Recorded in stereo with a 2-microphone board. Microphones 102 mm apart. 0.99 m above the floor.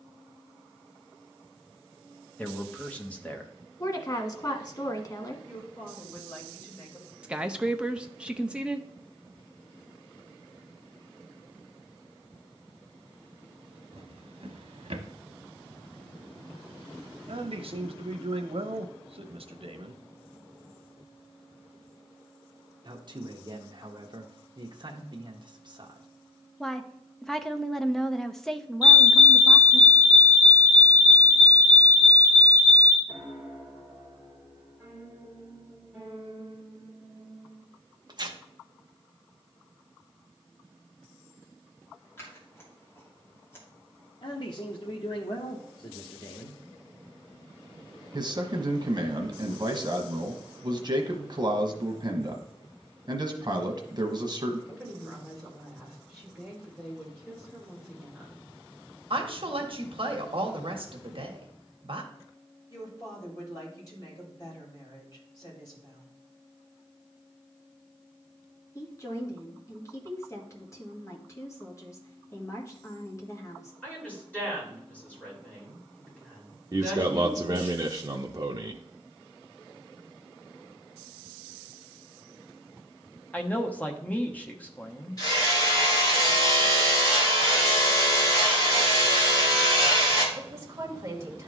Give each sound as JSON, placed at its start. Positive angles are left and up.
{"t": 2.4, "sound": "a man speaking", "side_deg": 15, "distance_m": 1.0}
{"t": 3.8, "sound": "a woman speaking", "side_deg": 40, "distance_m": 1.2}
{"t": 5.5, "sound": "a woman speaking", "side_deg": 15, "distance_m": 3.5}
{"t": 7.2, "sound": "a man speaking", "side_deg": -10, "distance_m": 0.6}
{"t": 13.9, "sound": "a drawer", "side_deg": -70, "distance_m": 1.0}
{"t": 17.3, "sound": "a man speaking", "side_deg": -70, "distance_m": 0.9}
{"t": 22.8, "sound": "a man speaking", "side_deg": -50, "distance_m": 1.1}
{"t": 26.6, "sound": "a woman speaking", "side_deg": 5, "distance_m": 0.6}
{"t": 28.8, "sound": "a fire alarm", "side_deg": -15, "distance_m": 2.5}
{"t": 33.1, "sound": "a piano", "side_deg": -5, "distance_m": 2.5}
{"t": 38.1, "sound": "tearing paper", "side_deg": -45, "distance_m": 0.8}
{"t": 42.2, "sound": "scissors", "side_deg": 20, "distance_m": 2.5}
{"t": 44.2, "sound": "a man speaking", "side_deg": 50, "distance_m": 0.9}
{"t": 48.1, "sound": "a man speaking", "side_deg": -45, "distance_m": 1.2}
{"t": 54.7, "sound": "a woman speaking", "side_deg": 0, "distance_m": 3.0}
{"t": 59.1, "sound": "a woman speaking", "side_deg": -60, "distance_m": 1.4}
{"t": 62.7, "sound": "a woman speaking", "side_deg": 40, "distance_m": 4.5}
{"t": 68.8, "sound": "a woman speaking", "side_deg": 30, "distance_m": 1.5}
{"t": 73.8, "sound": "a woman speaking", "side_deg": 15, "distance_m": 4.5}
{"t": 76.7, "sound": "a man speaking", "side_deg": -40, "distance_m": 0.5}
{"t": 83.3, "sound": "a man speaking", "side_deg": 15, "distance_m": 0.9}
{"t": 85.2, "sound": "hammering", "side_deg": 35, "distance_m": 2.5}
{"t": 90.3, "sound": "a woman speaking", "side_deg": -25, "distance_m": 1.9}